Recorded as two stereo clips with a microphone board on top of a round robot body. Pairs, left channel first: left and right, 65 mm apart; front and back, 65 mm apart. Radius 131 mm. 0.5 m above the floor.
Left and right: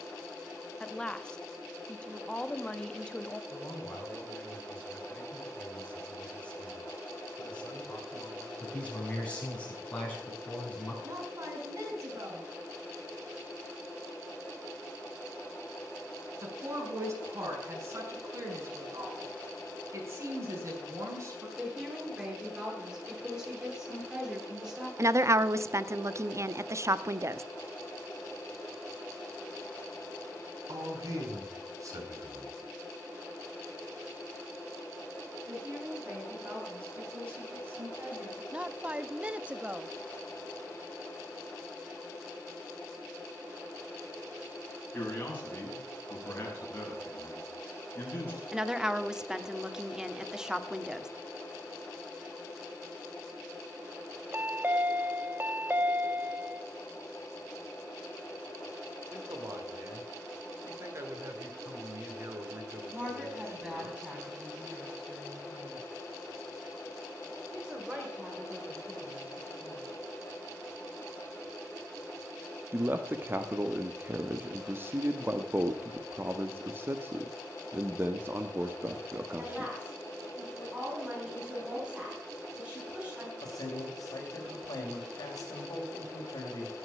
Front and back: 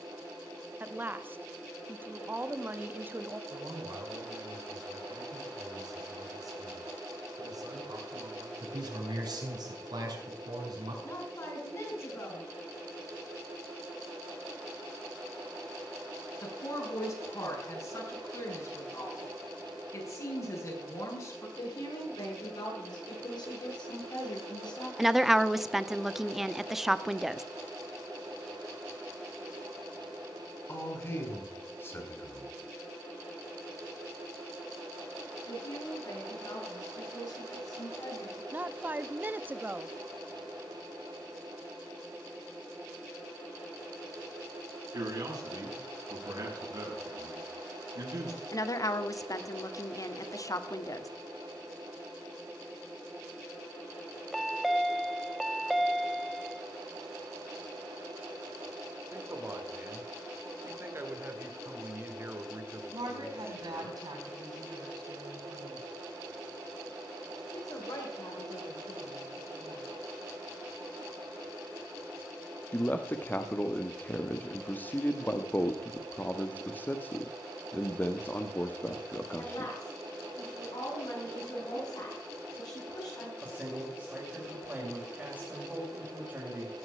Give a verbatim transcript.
At last, he threw all the money into an old. For a while, no one knew if these were actual clothes or just scenes. But the son talked them over But these were mere scenes that flashed before his mind. About five minutes ago. The poor boy's part had such a queerness with it all. It seems as if warm spring. The hero begged the goblins because he gets some pleasure from the stock. Another hour was spent in looking in at the shop windows. "All hail," said the girl. The hero begged the goblins because he gets some pleasure. Not five minutes ago. Curiosity, or perhaps a better feeling, reduced. Another hour was spent in looking in at the shop windows. Thanks a lot, man. Do you think I would have you come with me here or refill? Margaret had a bad attack of dizziness during the journey. It's a right to have a little He left the capital in carriage and proceeded by boat to the province of Setsu, and thence on horseback to Akashi. At last, he threw all the money into an old sack, which he pushed on. A single, sight-driven flame would cast them both into eternity.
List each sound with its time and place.
0.8 s a woman speaking: 155° left, 1.3 m
3.5 s a man speaking: 160° left, 2.5 m
8.6 s a man speaking: 165° left, 5.5 m
11.0 s a woman speaking: 45° right, 6 m
16.4 s a woman speaking: 45° right, 6 m
21.6 s a woman speaking: 10° right, 8.5 m
25.0 s a woman speaking: 95° right, 0.9 m
30.7 s a man speaking: 50° right, 6 m
35.5 s a woman speaking: 30° right, 8.5 m
38.5 s a woman speaking: 140° right, 0.7 m
44.9 s a man speaking: 155° left, 6.5 m
48.5 s a woman speaking: 10° right, 1.3 m
54.3 s a chime: 90° right, 1.2 m
59.1 s a man speaking: 130° right, 2 m
62.9 s a woman speaking: 165° right, 5 m
67.5 s a woman speaking: 15° right, 3 m
72.7 s a man speaking: 50° right, 1.1 m
79.4 s a woman speaking: 20° right, 5.5 m
83.4 s a man speaking: 115° left, 3.5 m